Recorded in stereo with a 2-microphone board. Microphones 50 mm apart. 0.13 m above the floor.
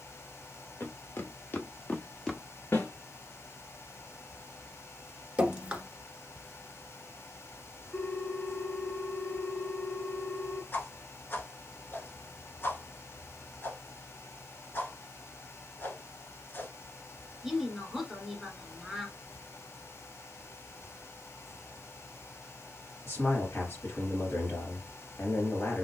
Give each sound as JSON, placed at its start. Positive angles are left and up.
{"t": 0.8, "sound": "footsteps", "side_deg": 55, "distance_m": 1.4}
{"t": 2.7, "sound": "a snare drum", "side_deg": 45, "distance_m": 2.5}
{"t": 5.4, "sound": "dripping", "side_deg": -20, "distance_m": 1.0}
{"t": 7.9, "sound": "a ringtone", "side_deg": 45, "distance_m": 1.8}
{"t": 10.7, "sound": "a whoosh", "side_deg": 45, "distance_m": 1.0}
{"t": 17.4, "sound": "a woman speaking", "side_deg": 0, "distance_m": 1.3}
{"t": 23.1, "sound": "a man speaking", "side_deg": 50, "distance_m": 2.5}